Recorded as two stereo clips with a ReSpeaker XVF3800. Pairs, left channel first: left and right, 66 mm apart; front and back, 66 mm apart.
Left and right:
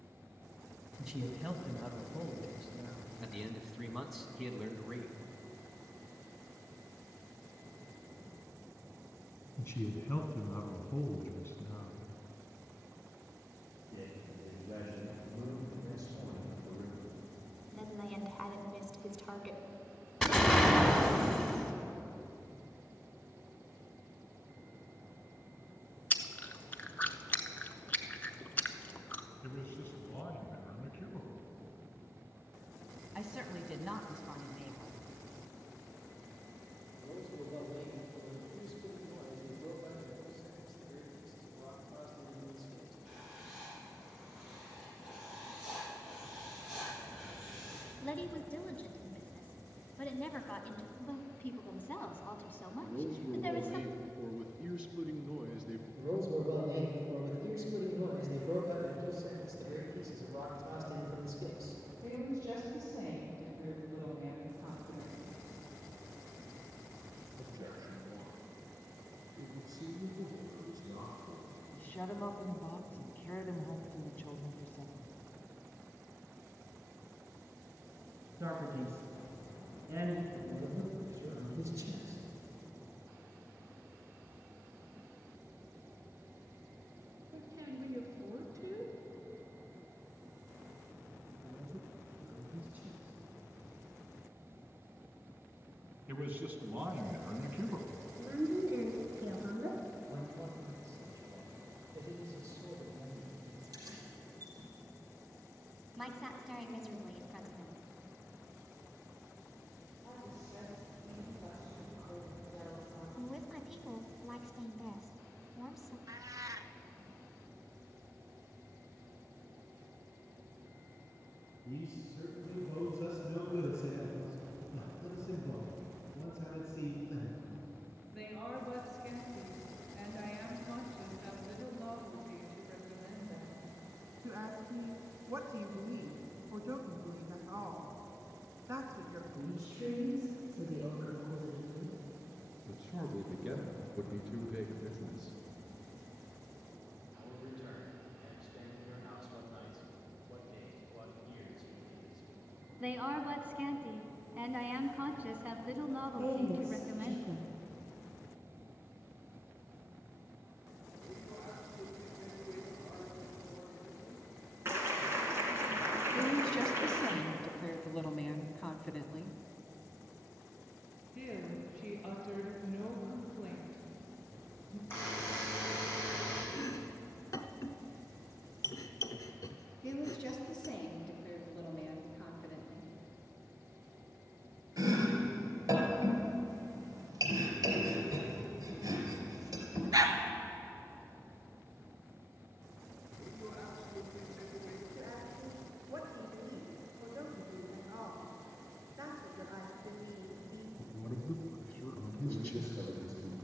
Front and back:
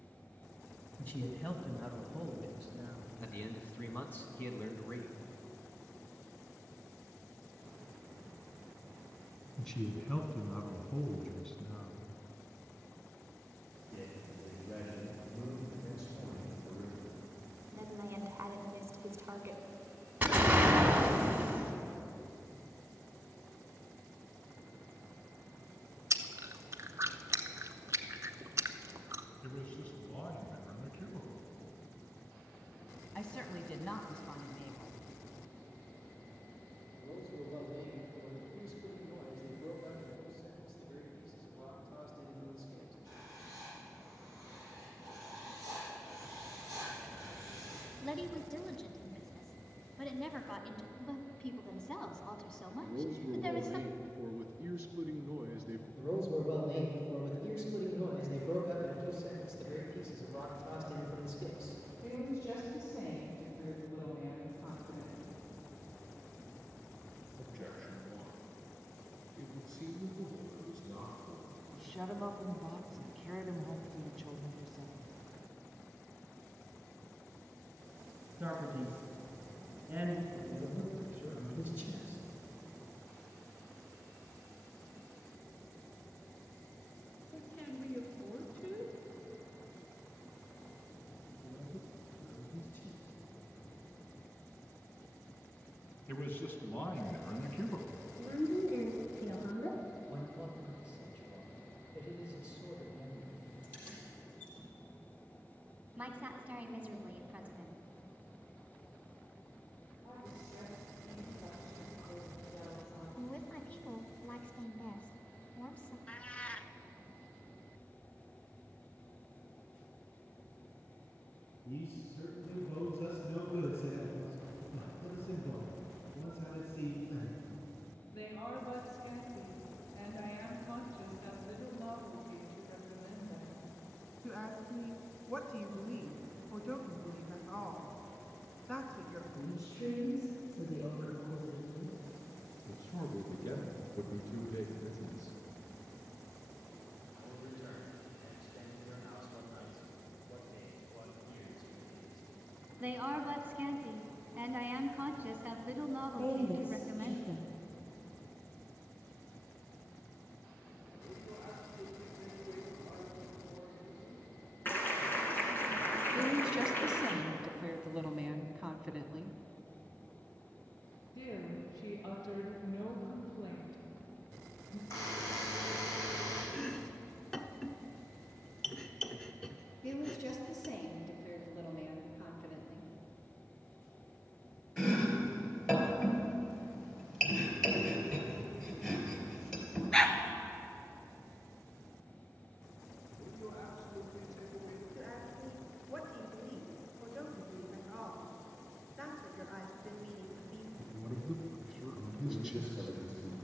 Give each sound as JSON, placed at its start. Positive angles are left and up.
{"t": 1.0, "sound": "a man speaking", "azimuth_deg": -20, "distance_m": 1.4}
{"t": 3.2, "sound": "a man speaking", "azimuth_deg": -5, "distance_m": 1.2}
{"t": 9.6, "sound": "a man speaking", "azimuth_deg": 75, "distance_m": 1.6}
{"t": 13.9, "sound": "a man speaking", "azimuth_deg": -50, "distance_m": 4.5}
{"t": 17.7, "sound": "a woman speaking", "azimuth_deg": 180, "distance_m": 1.4}
{"t": 20.2, "sound": "an explosion", "azimuth_deg": 165, "distance_m": 1.6}
{"t": 26.1, "sound": "chewing", "azimuth_deg": 150, "distance_m": 0.6}
{"t": 29.4, "sound": "a man speaking", "azimuth_deg": 45, "distance_m": 2.0}
{"t": 33.1, "sound": "a woman speaking", "azimuth_deg": -35, "distance_m": 1.0}
{"t": 37.0, "sound": "a man speaking", "azimuth_deg": 5, "distance_m": 5.0}
{"t": 43.0, "sound": "writing", "azimuth_deg": -10, "distance_m": 6.5}
{"t": 48.0, "sound": "a woman speaking", "azimuth_deg": 70, "distance_m": 1.0}
{"t": 51.0, "sound": "a woman speaking", "azimuth_deg": 60, "distance_m": 1.2}
{"t": 52.8, "sound": "a man speaking", "azimuth_deg": -155, "distance_m": 1.1}
{"t": 56.0, "sound": "a man speaking", "azimuth_deg": -50, "distance_m": 5.0}
{"t": 62.0, "sound": "a woman speaking", "azimuth_deg": -45, "distance_m": 5.5}
{"t": 67.4, "sound": "a man speaking", "azimuth_deg": -80, "distance_m": 4.0}
{"t": 71.7, "sound": "a woman speaking", "azimuth_deg": 90, "distance_m": 1.1}
{"t": 78.4, "sound": "a man speaking", "azimuth_deg": -115, "distance_m": 1.8}
{"t": 80.3, "sound": "a man speaking", "azimuth_deg": -50, "distance_m": 3.5}
{"t": 87.3, "sound": "a woman speaking", "azimuth_deg": -65, "distance_m": 2.5}
{"t": 91.3, "sound": "a man speaking", "azimuth_deg": -40, "distance_m": 1.9}
{"t": 96.1, "sound": "a man speaking", "azimuth_deg": -40, "distance_m": 1.5}
{"t": 98.2, "sound": "a woman speaking", "azimuth_deg": -30, "distance_m": 3.0}
{"t": 100.1, "sound": "a man speaking", "azimuth_deg": -45, "distance_m": 4.0}
{"t": 103.6, "sound": "keys jangling", "azimuth_deg": -65, "distance_m": 4.0}
{"t": 106.0, "sound": "a woman speaking", "azimuth_deg": -175, "distance_m": 1.6}
{"t": 110.0, "sound": "a woman speaking", "azimuth_deg": 20, "distance_m": 4.0}
{"t": 113.2, "sound": "a woman speaking", "azimuth_deg": -15, "distance_m": 1.0}
{"t": 116.1, "sound": "a cat meowing", "azimuth_deg": -70, "distance_m": 0.6}
{"t": 121.7, "sound": "a man speaking", "azimuth_deg": 40, "distance_m": 3.5}
{"t": 128.1, "sound": "a woman speaking", "azimuth_deg": 0, "distance_m": 3.0}
{"t": 134.2, "sound": "a woman speaking", "azimuth_deg": -70, "distance_m": 1.7}
{"t": 139.3, "sound": "a woman speaking", "azimuth_deg": -15, "distance_m": 4.0}
{"t": 142.7, "sound": "a man speaking", "azimuth_deg": -10, "distance_m": 2.0}
{"t": 147.2, "sound": "a man speaking", "azimuth_deg": -15, "distance_m": 6.0}
{"t": 152.8, "sound": "a woman speaking", "azimuth_deg": -135, "distance_m": 1.2}
{"t": 156.2, "sound": "a woman speaking", "azimuth_deg": -45, "distance_m": 1.7}
{"t": 161.0, "sound": "a man speaking", "azimuth_deg": 40, "distance_m": 3.5}
{"t": 164.7, "sound": "a clap", "azimuth_deg": -50, "distance_m": 2.0}
{"t": 166.1, "sound": "a woman speaking", "azimuth_deg": 140, "distance_m": 1.0}
{"t": 171.2, "sound": "a woman speaking", "azimuth_deg": -10, "distance_m": 3.5}
{"t": 174.9, "sound": "a buzzer", "azimuth_deg": 30, "distance_m": 4.0}
{"t": 176.5, "sound": "chopping", "azimuth_deg": 75, "distance_m": 0.8}
{"t": 179.8, "sound": "a woman speaking", "azimuth_deg": 15, "distance_m": 2.5}
{"t": 184.8, "sound": "chopping", "azimuth_deg": -80, "distance_m": 3.0}
{"t": 189.9, "sound": "a dog barking", "azimuth_deg": -80, "distance_m": 1.0}
{"t": 193.2, "sound": "a man speaking", "azimuth_deg": -5, "distance_m": 3.0}
{"t": 194.9, "sound": "a woman speaking", "azimuth_deg": -80, "distance_m": 2.5}
{"t": 200.8, "sound": "a man speaking", "azimuth_deg": 85, "distance_m": 1.2}
{"t": 202.2, "sound": "a man speaking", "azimuth_deg": -60, "distance_m": 3.0}